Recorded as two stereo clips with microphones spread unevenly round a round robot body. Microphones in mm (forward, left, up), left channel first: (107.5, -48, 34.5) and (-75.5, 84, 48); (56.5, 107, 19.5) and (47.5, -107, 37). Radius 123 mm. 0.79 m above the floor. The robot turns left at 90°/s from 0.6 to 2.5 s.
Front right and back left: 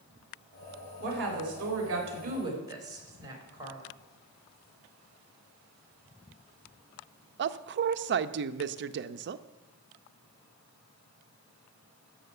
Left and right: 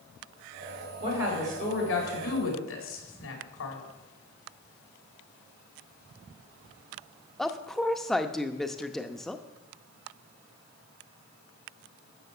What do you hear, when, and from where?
1.0 s a woman speaking: 155° right, 4 m; by 3.8 s 70° left, 4 m
7.4 s a woman speaking: 170° left, 0.6 m